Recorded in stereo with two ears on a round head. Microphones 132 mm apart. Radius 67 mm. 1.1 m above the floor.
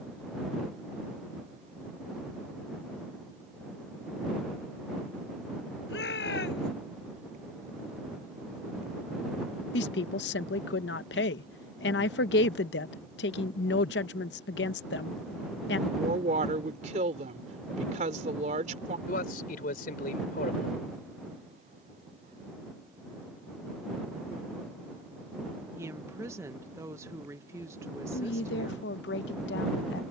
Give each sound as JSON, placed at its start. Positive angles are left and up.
{"t": 5.9, "sound": "a shout", "side_deg": 70}
{"t": 9.7, "sound": "a woman speaking", "side_deg": 75}
{"t": 15.9, "sound": "a woman speaking", "side_deg": -45}
{"t": 19.1, "sound": "a man speaking", "side_deg": 65}
{"t": 25.8, "sound": "a woman speaking", "side_deg": -20}
{"t": 28.1, "sound": "a woman speaking", "side_deg": 75}